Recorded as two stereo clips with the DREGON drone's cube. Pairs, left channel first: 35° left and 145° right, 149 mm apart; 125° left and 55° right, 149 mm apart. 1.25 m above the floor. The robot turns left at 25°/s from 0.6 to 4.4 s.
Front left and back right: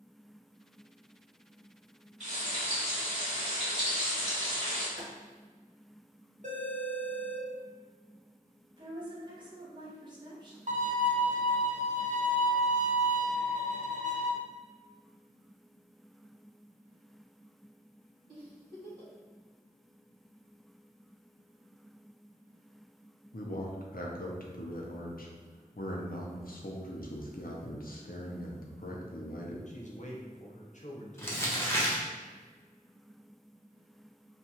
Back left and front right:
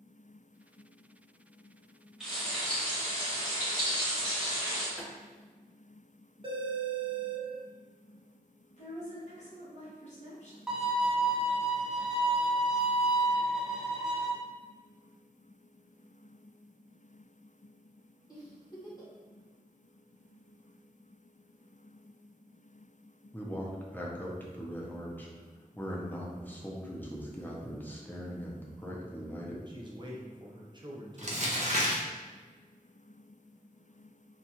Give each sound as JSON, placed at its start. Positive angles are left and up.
{"t": 2.2, "sound": "frying", "azimuth_deg": -145, "distance_m": 1.5}
{"t": 5.0, "sound": "boiling", "azimuth_deg": 30, "distance_m": 0.9}
{"t": 6.4, "sound": "a phone ringing", "azimuth_deg": -110, "distance_m": 0.7}
{"t": 8.7, "sound": "a woman speaking", "azimuth_deg": 160, "distance_m": 1.0}
{"t": 10.7, "sound": "a violin", "azimuth_deg": -140, "distance_m": 0.5}
{"t": 18.3, "sound": "a giggle", "azimuth_deg": -170, "distance_m": 1.4}
{"t": 23.3, "sound": "a man speaking", "azimuth_deg": 45, "distance_m": 0.5}
{"t": 29.7, "sound": "a man speaking", "azimuth_deg": 0, "distance_m": 0.6}
{"t": 31.2, "sound": "crumpling", "azimuth_deg": -35, "distance_m": 0.6}